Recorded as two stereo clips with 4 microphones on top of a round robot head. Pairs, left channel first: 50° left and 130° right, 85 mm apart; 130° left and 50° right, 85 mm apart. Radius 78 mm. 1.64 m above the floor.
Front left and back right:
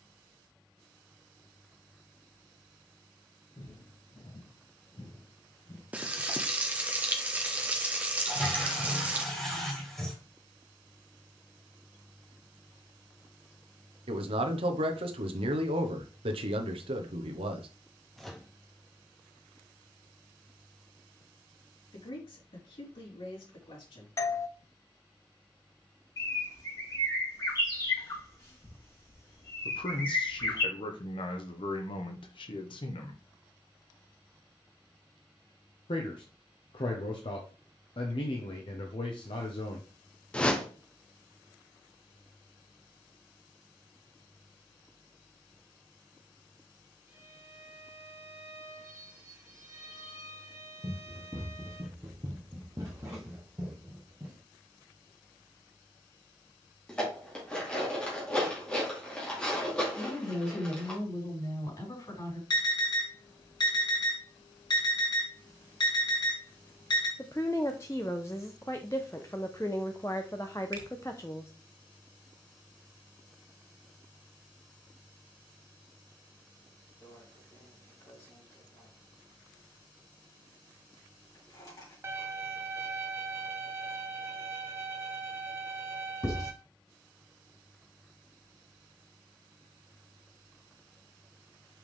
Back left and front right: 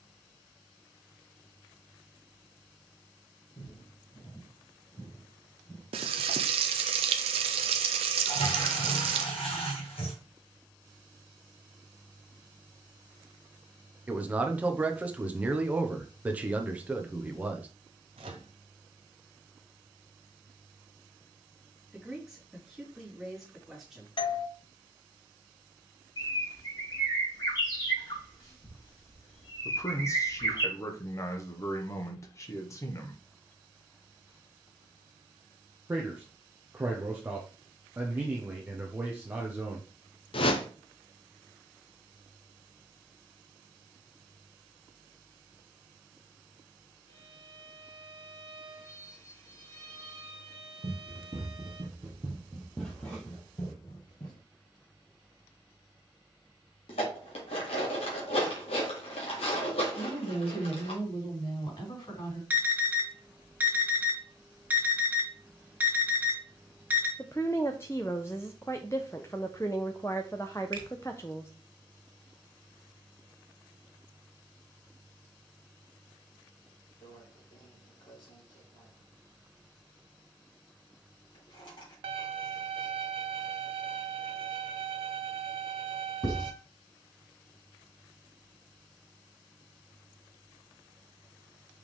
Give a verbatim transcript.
It was not until breakfast was nearly over that she understood who he was. The Greeks acutely raised the question. The prince she had recognized the very moment she had seen him. "Traitors!" cried Rostov, unmeaningly in a voice not his own. The pruning of tea roses is quite different from the pruning required for the hybrid perpetuals.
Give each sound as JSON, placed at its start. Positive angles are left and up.
{"t": 3.6, "sound": "footsteps", "azimuth_deg": 95, "distance_m": 3.0}
{"t": 5.9, "sound": "frying", "azimuth_deg": -55, "distance_m": 0.6}
{"t": 8.2, "sound": "a toilet flushing", "azimuth_deg": 135, "distance_m": 2.0}
{"t": 14.1, "sound": "a man speaking", "azimuth_deg": -125, "distance_m": 1.0}
{"t": 18.2, "sound": "a microwave", "azimuth_deg": -40, "distance_m": 0.7}
{"t": 21.9, "sound": "a man speaking", "azimuth_deg": 35, "distance_m": 3.0}
{"t": 24.2, "sound": "a doorbell", "azimuth_deg": 105, "distance_m": 0.6}
{"t": 26.2, "sound": "a bird", "azimuth_deg": 90, "distance_m": 3.5}
{"t": 29.6, "sound": "a man speaking", "azimuth_deg": 75, "distance_m": 1.2}
{"t": 35.9, "sound": "a man speaking", "azimuth_deg": 20, "distance_m": 1.0}
{"t": 40.3, "sound": "a whoosh", "azimuth_deg": 125, "distance_m": 1.0}
{"t": 47.1, "sound": "a violin", "azimuth_deg": 180, "distance_m": 3.5}
{"t": 50.8, "sound": "running footsteps", "azimuth_deg": -60, "distance_m": 2.5}
{"t": 56.9, "sound": "dishes clattering", "azimuth_deg": 125, "distance_m": 2.0}
{"t": 60.0, "sound": "a woman speaking", "azimuth_deg": 95, "distance_m": 4.5}
{"t": 62.5, "sound": "an alarm", "azimuth_deg": 20, "distance_m": 3.5}
{"t": 67.2, "sound": "a woman speaking", "azimuth_deg": 85, "distance_m": 0.6}
{"t": 70.7, "sound": "a finger snap", "azimuth_deg": -85, "distance_m": 3.0}
{"t": 77.0, "sound": "a microwave", "azimuth_deg": 95, "distance_m": 3.5}
{"t": 82.0, "sound": "a violin", "azimuth_deg": -65, "distance_m": 0.6}
{"t": 86.2, "sound": "writing", "azimuth_deg": 95, "distance_m": 4.5}